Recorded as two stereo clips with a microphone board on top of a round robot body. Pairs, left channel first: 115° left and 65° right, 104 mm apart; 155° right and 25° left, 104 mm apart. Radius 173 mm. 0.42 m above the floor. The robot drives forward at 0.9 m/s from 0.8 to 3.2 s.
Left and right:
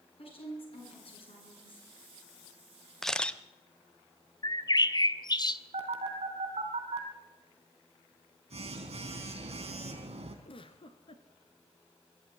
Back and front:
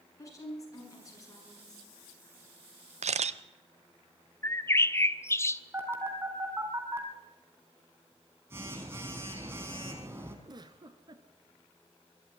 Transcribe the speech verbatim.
Questions and exercises.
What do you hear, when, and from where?
0.2 s a woman speaking: 140° left, 7.5 m; by 1.9 s 145° left, 8.5 m
3.0 s a camera shutter: 25° left, 0.8 m; by 3.4 s 30° left, 0.7 m
4.4 s a bird: 145° left, 1.2 m
5.7 s a phone buzzing: 45° right, 3.5 m
10.4 s a giggle: 75° left, 1.2 m